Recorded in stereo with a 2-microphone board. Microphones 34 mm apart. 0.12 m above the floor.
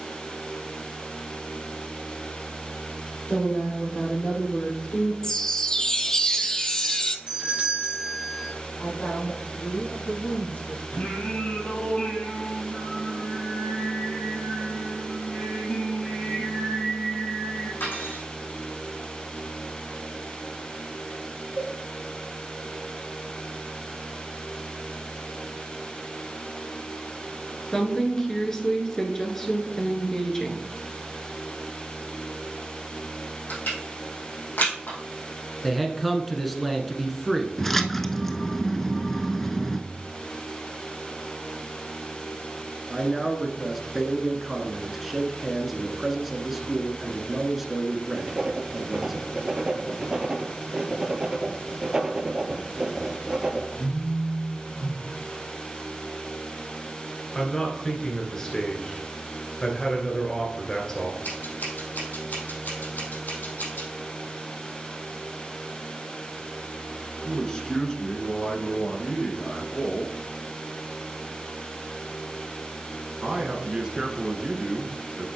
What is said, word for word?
So now without another word, please. I found three of the rooms this time. Something curiously suggestive and engaging. They had come to this land to be free. I now request Bailey and Conway to shake hands in the presence of the school and acknowledge their regret of what I'm not thinking of the stage. I've had another offer, that's all. Oh, excuse me while I go on eating, I hope. I have to be as careful as you do.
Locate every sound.
3.3 s a woman speaking: 35° left (ahead or behind), 3.5 m
5.2 s a chime: 20° left (ahead or behind), 0.6 m
7.3 s a doorbell: 35° right (ahead or behind), 2.5 m
8.8 s a woman speaking: 55° left (ahead or behind), 3 m
10.9 s singing: 35° left (ahead or behind), 1.6 m
17.8 s cutlery clinking: 75° left (ahead or behind), 4 m
21.6 s a cowbell: 15° right (ahead or behind), 3 m
27.7 s a woman speaking: 15° left (ahead or behind), 1.4 m
33.5 s crushing: 65° left (ahead or behind), 3.5 m
35.6 s a man speaking: centre (ahead or behind), 1.1 m
37.6 s a splash: 5° left (ahead or behind), 0.7 m
42.9 s a man speaking: 5° right (ahead or behind), 1.1 m
48.1 s writing: 20° right (ahead or behind), 0.8 m
53.8 s a phone buzzing: 70° left (ahead or behind), 4 m
57.4 s a man speaking: 15° left (ahead or behind), 1.6 m
61.2 s scissors: 70° left (ahead or behind), 4.5 m
67.2 s a man speaking: 20° left (ahead or behind), 1.8 m
73.2 s a man speaking: 20° right (ahead or behind), 1.1 m